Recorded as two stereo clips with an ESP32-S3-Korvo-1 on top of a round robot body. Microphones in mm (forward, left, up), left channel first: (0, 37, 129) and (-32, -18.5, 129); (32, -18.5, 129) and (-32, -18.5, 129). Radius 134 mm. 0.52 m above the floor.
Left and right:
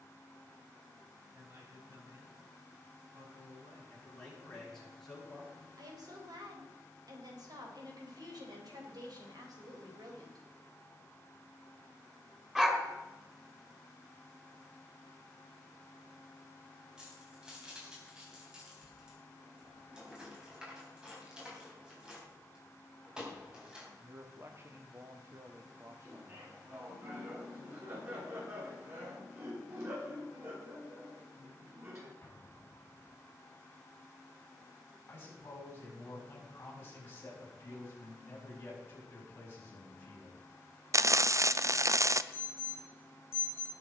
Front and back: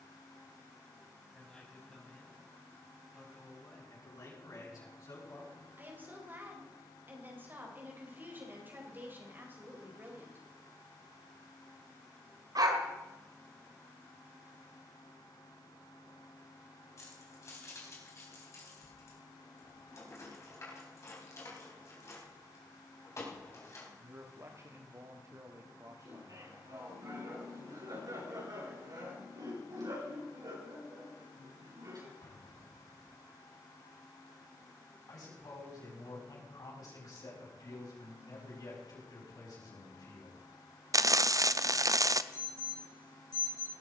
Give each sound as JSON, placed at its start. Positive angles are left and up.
{"t": 1.3, "sound": "a man speaking", "azimuth_deg": -75, "distance_m": 5.5}
{"t": 3.9, "sound": "a man speaking", "azimuth_deg": -25, "distance_m": 7.0}
{"t": 5.8, "sound": "a woman speaking", "azimuth_deg": -120, "distance_m": 4.0}
{"t": 12.6, "sound": "a dog barking", "azimuth_deg": 160, "distance_m": 2.5}
{"t": 17.0, "sound": "keys jangling", "azimuth_deg": -40, "distance_m": 3.5}
{"t": 24.0, "sound": "a man speaking", "azimuth_deg": -155, "distance_m": 1.5}
{"t": 26.1, "sound": "laughter", "azimuth_deg": -165, "distance_m": 9.0}
{"t": 32.2, "sound": "an explosion", "azimuth_deg": -5, "distance_m": 6.0}
{"t": 35.1, "sound": "a man speaking", "azimuth_deg": 5, "distance_m": 6.0}
{"t": 40.9, "sound": "frying", "azimuth_deg": -155, "distance_m": 0.5}
{"t": 42.3, "sound": "an alarm", "azimuth_deg": 15, "distance_m": 5.0}